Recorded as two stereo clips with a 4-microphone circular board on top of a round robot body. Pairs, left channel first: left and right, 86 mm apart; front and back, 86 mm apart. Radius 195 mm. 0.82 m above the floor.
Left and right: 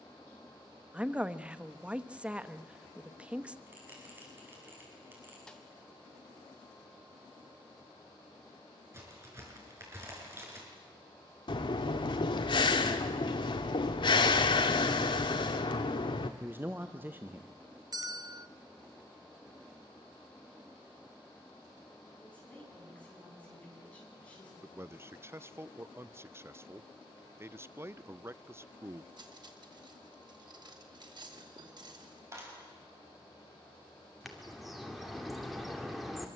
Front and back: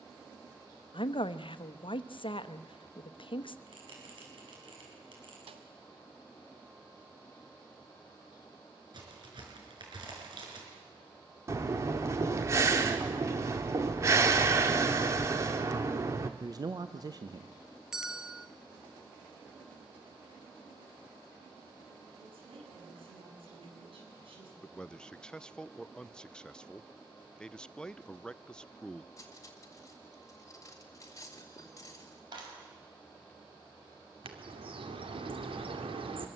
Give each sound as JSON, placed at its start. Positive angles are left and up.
{"t": 0.9, "sound": "a woman speaking", "azimuth_deg": -10, "distance_m": 1.0}
{"t": 3.7, "sound": "a bell", "azimuth_deg": -155, "distance_m": 7.5}
{"t": 5.5, "sound": "a snare drum", "azimuth_deg": 170, "distance_m": 0.6}
{"t": 8.9, "sound": "a crack", "azimuth_deg": -150, "distance_m": 6.0}
{"t": 11.5, "sound": "breathing", "azimuth_deg": 120, "distance_m": 0.6}
{"t": 16.4, "sound": "a man speaking", "azimuth_deg": -150, "distance_m": 1.2}
{"t": 17.9, "sound": "a bell", "azimuth_deg": -100, "distance_m": 1.2}
{"t": 22.2, "sound": "a woman speaking", "azimuth_deg": 165, "distance_m": 8.5}
{"t": 24.6, "sound": "a man speaking", "azimuth_deg": -70, "distance_m": 0.8}
{"t": 29.2, "sound": "cutlery clinking", "azimuth_deg": -55, "distance_m": 2.5}
{"t": 32.3, "sound": "a clap", "azimuth_deg": -145, "distance_m": 6.5}
{"t": 34.2, "sound": "a bird", "azimuth_deg": 180, "distance_m": 2.5}